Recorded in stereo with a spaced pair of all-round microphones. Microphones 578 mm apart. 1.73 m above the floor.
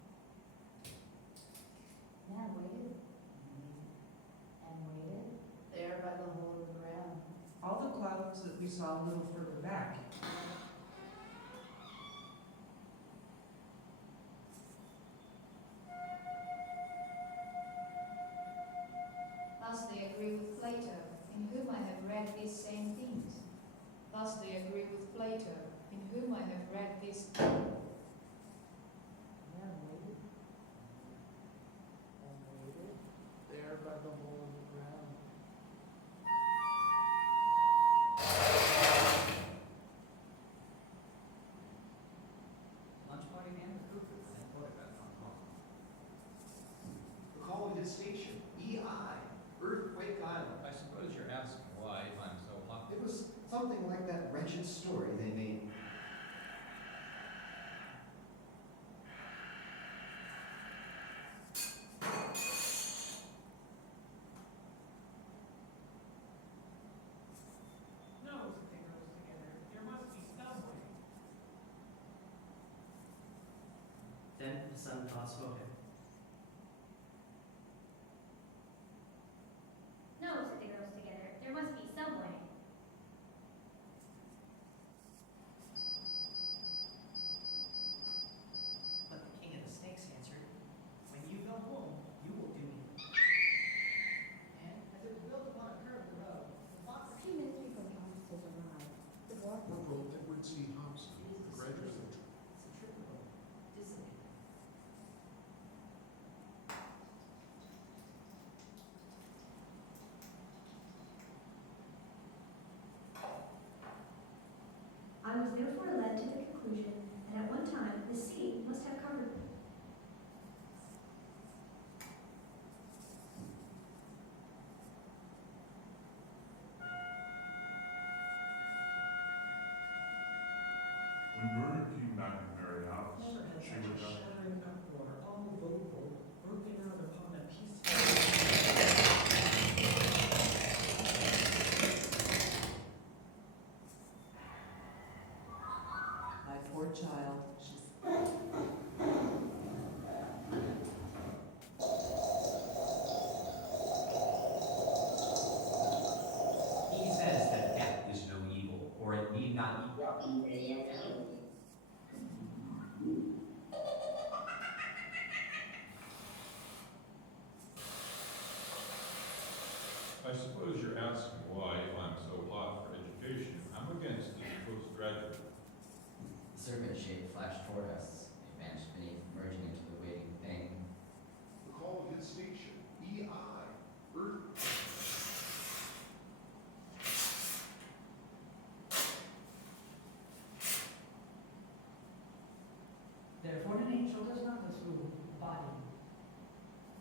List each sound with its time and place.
0.8 s crushing: 35° right (ahead or behind), 1.4 m
2.2 s a woman speaking: 80° right, 1.2 m
7.6 s a woman speaking: 45° right (ahead or behind), 1.0 m
10.1 s a cupboard door: 35° left (ahead or behind), 0.7 m
15.9 s a flute: 70° left (ahead or behind), 0.7 m
19.6 s a woman speaking: 30° left (ahead or behind), 1.2 m
24.1 s a woman speaking: 10° left (ahead or behind), 0.7 m
27.3 s a door slam: 45° right (ahead or behind), 1.2 m
29.4 s a woman speaking: 5° right (ahead or behind), 0.5 m
36.2 s a flute: 65° left (ahead or behind), 0.8 m
38.2 s a sliding door: 65° left (ahead or behind), 0.5 m
43.0 s a man speaking: 55° left (ahead or behind), 0.8 m
47.3 s a man speaking: 40° left (ahead or behind), 1.9 m
50.6 s a man speaking: 65° right (ahead or behind), 0.7 m
52.9 s a man speaking: 80° left, 1.7 m
55.7 s a camera shutter: 35° left (ahead or behind), 1.2 m
61.5 s a clunk: 25° right (ahead or behind), 1.0 m
68.2 s a woman speaking: 65° left (ahead or behind), 2.0 m
74.4 s a man speaking: 25° left (ahead or behind), 0.9 m
80.2 s a woman speaking: 85° right, 1.4 m
85.8 s an alarm clock: 5° right (ahead or behind), 1.0 m
89.1 s a man speaking: 40° left (ahead or behind), 0.8 m
93.0 s a scream: 50° left (ahead or behind), 0.9 m
94.5 s a man speaking: 5° left (ahead or behind), 1.6 m
97.1 s a woman speaking: 5° right (ahead or behind), 0.7 m
99.7 s a man speaking: 35° left (ahead or behind), 0.5 m
101.2 s a man speaking: 35° left (ahead or behind), 1.8 m
106.7 s frying: 30° left (ahead or behind), 1.2 m
113.2 s cutlery clinking: 10° left (ahead or behind), 1.0 m
115.2 s a woman speaking: 30° right (ahead or behind), 1.2 m
119.3 s an explosion: 30° right (ahead or behind), 1.7 m
122.0 s tapping: 25° left (ahead or behind), 0.6 m
126.8 s a flute: 20° left (ahead or behind), 1.2 m
131.3 s a man speaking: 70° left (ahead or behind), 1.6 m
133.2 s a woman speaking: 85° left, 1.7 m
137.8 s tearing paper: 80° right, 0.6 m
144.3 s a bird: 45° left (ahead or behind), 1.9 m
146.4 s a woman speaking: 45° right (ahead or behind), 0.7 m
148.0 s a cat meowing: 30° right (ahead or behind), 1.4 m
151.8 s boiling: 45° right (ahead or behind), 0.8 m
156.9 s a man speaking: 70° left (ahead or behind), 1.6 m
159.9 s laughter: 65° left (ahead or behind), 1.7 m
165.9 s a running tap: 30° left (ahead or behind), 0.9 m
170.2 s a man speaking: 50° left (ahead or behind), 0.9 m
174.4 s whispering: 10° left (ahead or behind), 0.8 m
176.5 s a man speaking: 70° left (ahead or behind), 1.8 m
181.7 s a man speaking: 15° left (ahead or behind), 0.6 m
184.6 s tearing paper: 70° left (ahead or behind), 1.0 m
193.4 s a man speaking: 40° left (ahead or behind), 1.5 m